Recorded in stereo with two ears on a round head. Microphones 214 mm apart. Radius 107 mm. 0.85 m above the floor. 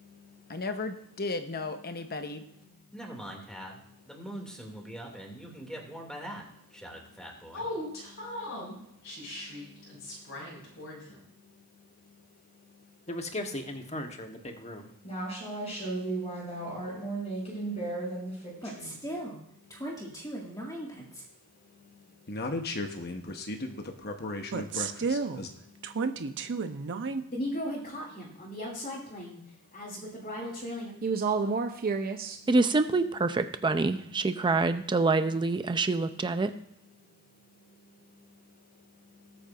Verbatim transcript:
I never did know anybody. Never mind, Tab. The moon soon will be up and you can get warm by that, shouted the fat boy. Oh, Tom! She shrieked and sprang toward him. There was scarcely any furniture in the big room. Now shall I show thee why thou art more naked and bare than the fig tree. But still, twenty-two and ninepence. He nodded cheerfully and proceeded with the preparation but of breakfast. But still, as twenty-two and nine. The Negro had caught him on the outside plane, as with the bridle trailing. He was all the more furious. It is simply perfect, Bunny, she cried delightedly as she looked at it.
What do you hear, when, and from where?
0.5 s a woman speaking: 40° left (ahead or behind), 1.0 m
2.9 s a man speaking: 5° left (ahead or behind), 2.5 m
7.5 s a woman speaking: 55° left (ahead or behind), 6.5 m
13.1 s a man speaking: 30° left (ahead or behind), 1.4 m
15.0 s a woman speaking: 25° left (ahead or behind), 7.5 m
18.6 s a woman speaking: 15° left (ahead or behind), 2 m
22.3 s a man speaking: 45° left (ahead or behind), 1.1 m
24.5 s a woman speaking: 50° right (ahead or behind), 0.9 m
27.3 s a woman speaking: 35° left (ahead or behind), 3 m
31.0 s a woman speaking: 40° right (ahead or behind), 0.8 m
32.5 s a woman speaking: 20° right (ahead or behind), 0.6 m